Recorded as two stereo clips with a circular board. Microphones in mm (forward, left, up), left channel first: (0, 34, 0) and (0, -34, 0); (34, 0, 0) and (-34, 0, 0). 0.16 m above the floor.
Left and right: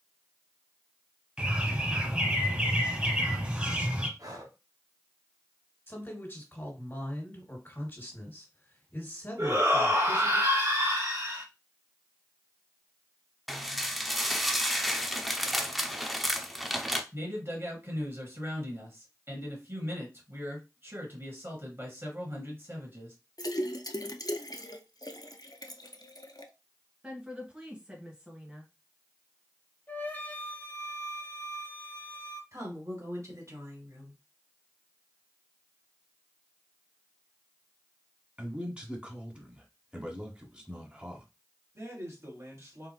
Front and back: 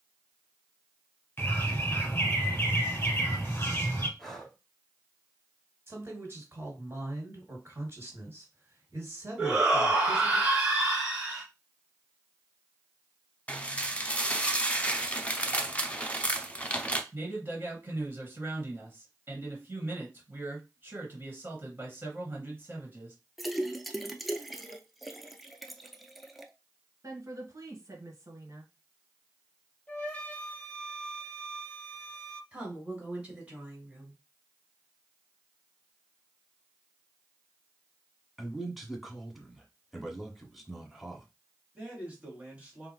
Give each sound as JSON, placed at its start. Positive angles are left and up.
{"t": 1.4, "sound": "a bird", "azimuth_deg": -35, "distance_m": 1.3}
{"t": 4.2, "sound": "breathing", "azimuth_deg": -85, "distance_m": 1.1}
{"t": 5.9, "sound": "a man speaking", "azimuth_deg": 145, "distance_m": 2.5}
{"t": 9.4, "sound": "a shout", "azimuth_deg": -100, "distance_m": 2.0}
{"t": 13.5, "sound": "dishes clattering", "azimuth_deg": -10, "distance_m": 0.7}
{"t": 17.1, "sound": "a man speaking", "azimuth_deg": -130, "distance_m": 2.5}
{"t": 23.4, "sound": "a splash", "azimuth_deg": 90, "distance_m": 0.6}
{"t": 27.0, "sound": "a woman speaking", "azimuth_deg": -160, "distance_m": 1.8}
{"t": 29.9, "sound": "a flute", "azimuth_deg": 50, "distance_m": 0.9}
{"t": 32.5, "sound": "a woman speaking", "azimuth_deg": -110, "distance_m": 3.0}
{"t": 38.4, "sound": "a man speaking", "azimuth_deg": -90, "distance_m": 1.1}
{"t": 41.8, "sound": "a man speaking", "azimuth_deg": -115, "distance_m": 2.5}